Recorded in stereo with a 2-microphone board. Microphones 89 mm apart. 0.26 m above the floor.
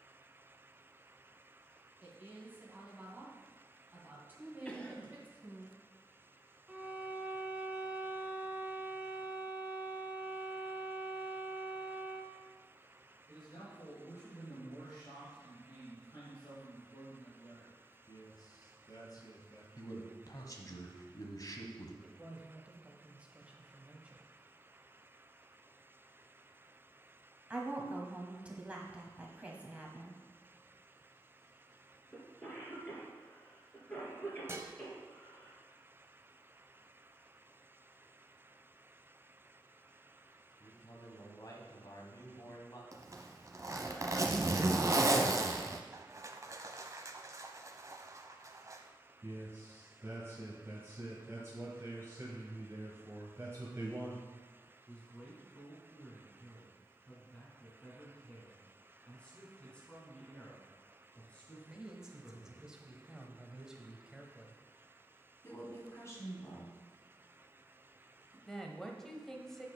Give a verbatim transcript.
It is in Alibaba about two men who it is doubtful which would have been the more shocked and pain to find himself in the clothing of the letter. Yes, that's it. That he let a passenger in his ship with him. One is not difficult instruction from nature. I won't go home to be laughed at by Chris and Abner. Recovering the life of our newborn mother. Yes, that's it, that's it. That's what they are sending me there for. That's what they want. His great gold earring held, held back the feathered tail, and swift had sprung the arrow. Many instances of this will be found by those who read carefully. It will be a crushing blow. Then, what do you think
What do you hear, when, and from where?
2.0 s a woman speaking: 20° right (ahead or behind), 2.5 m
4.7 s a cough: 15° left (ahead or behind), 1.6 m
6.7 s a violin: 20° right (ahead or behind), 0.8 m
13.3 s a man speaking: 40° left (ahead or behind), 4 m
18.1 s a man speaking: 45° left (ahead or behind), 2.0 m
19.8 s a man speaking: 45° left (ahead or behind), 1.4 m
22.0 s a man speaking: 15° right (ahead or behind), 1.0 m
27.5 s a woman speaking: 15° right (ahead or behind), 1.2 m
32.1 s a cough: 20° left (ahead or behind), 4 m
34.5 s dishes clattering: 30° right (ahead or behind), 0.8 m
40.6 s a man speaking: 40° left (ahead or behind), 1.5 m
42.9 s a zipper: 40° right (ahead or behind), 0.9 m
45.9 s crushing: 40° right (ahead or behind), 0.6 m
49.2 s a man speaking: 30° right (ahead or behind), 1.6 m
54.9 s a man speaking: 10° left (ahead or behind), 2.5 m
61.7 s a man speaking: 10° right (ahead or behind), 1.1 m
65.4 s a woman speaking: 30° left (ahead or behind), 2 m
68.5 s a woman speaking: 5° left (ahead or behind), 0.9 m